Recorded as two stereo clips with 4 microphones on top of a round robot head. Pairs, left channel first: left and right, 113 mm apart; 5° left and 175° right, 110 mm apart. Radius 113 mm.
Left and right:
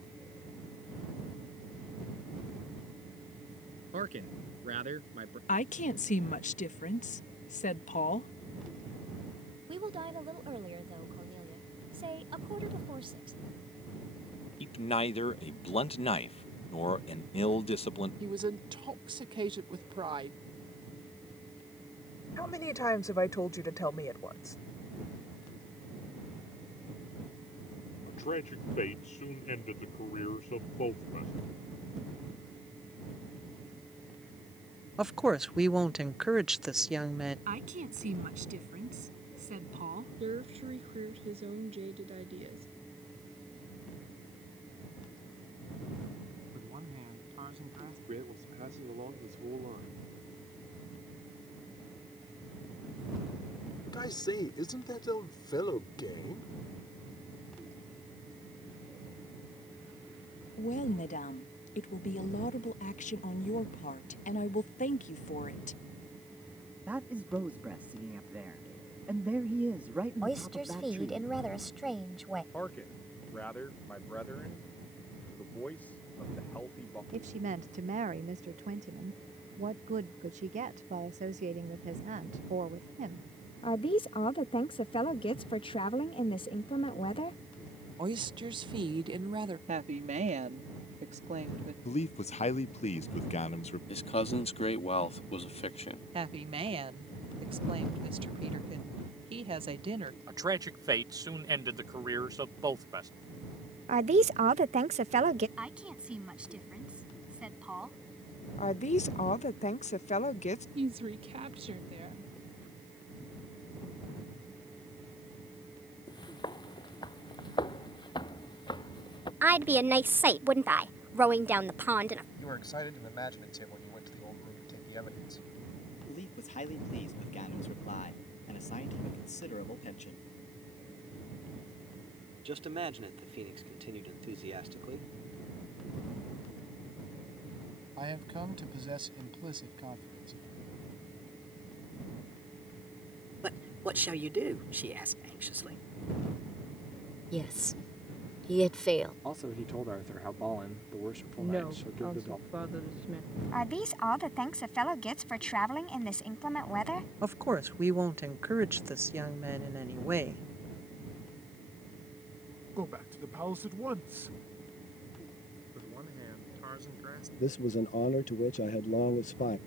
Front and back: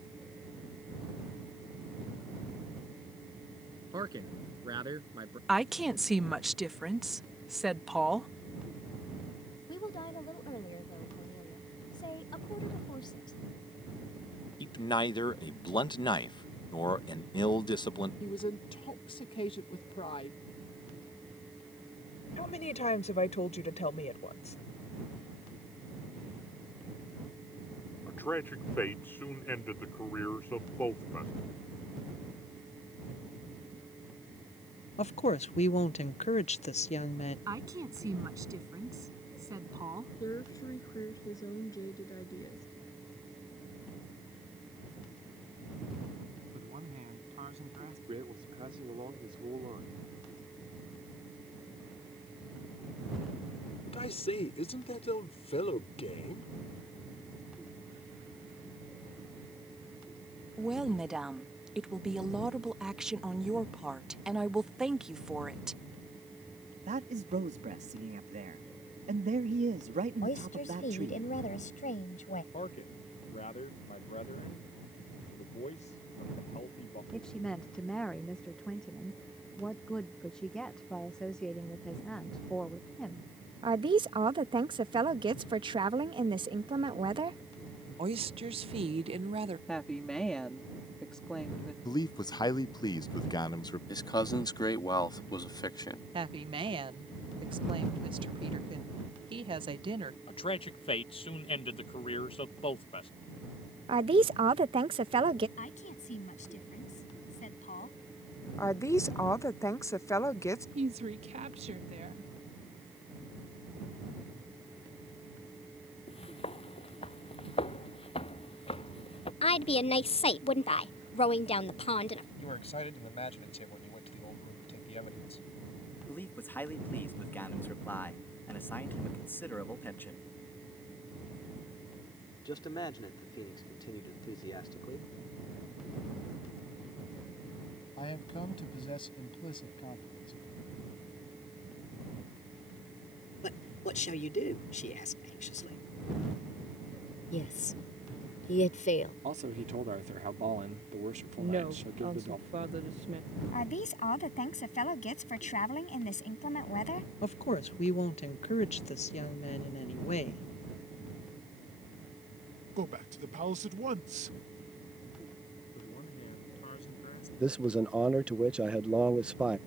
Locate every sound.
3.9 s a man speaking: 110° right; by 5.4 s 115° right
5.5 s a woman speaking: 100° left
9.7 s a woman speaking: 50° right
14.6 s a man speaking: 55° left
18.2 s a woman speaking: 45° right
22.4 s a woman speaking: 30° left
28.1 s a man speaking: 80° left
35.0 s a woman speaking: 5° right
37.5 s a woman speaking: 105° right
40.2 s a woman speaking: 60° right
46.5 s a man speaking: 140° right
48.1 s a man speaking: 120° right
53.9 s a man speaking: 35° left
60.6 s a woman speaking: 100° left
66.9 s a man speaking: 170° right
70.2 s a woman speaking: straight ahead
72.5 s a man speaking: 15° left
77.1 s a woman speaking: 80° right
83.6 s a woman speaking: 140° left
88.0 s a woman speaking: 140° right
89.7 s a woman speaking: 80° right
91.8 s a man speaking: 60° left
93.9 s a man speaking: 60° left
96.1 s a woman speaking: 130° right
100.3 s a man speaking: 35° right
103.9 s a woman speaking: 125° right
105.6 s a woman speaking: 10° right
108.6 s a woman speaking: 70° left
110.8 s a woman speaking: 135° right
116.1 s footsteps: 40° left
119.4 s a woman speaking: 20° right
122.4 s a man speaking: 35° left
126.1 s a man speaking: 80° left
132.4 s a man speaking: 55° right
138.0 s a man speaking: 45° right
143.4 s a man speaking: 15° right
147.3 s a woman speaking: 5° left
149.2 s a man speaking: straight behind
151.4 s a woman speaking: 170° right
153.5 s a woman speaking: 10° left
157.2 s a woman speaking: 20° right
162.8 s a man speaking: 165° right
165.8 s a man speaking: 35° right
167.4 s a man speaking: 105° left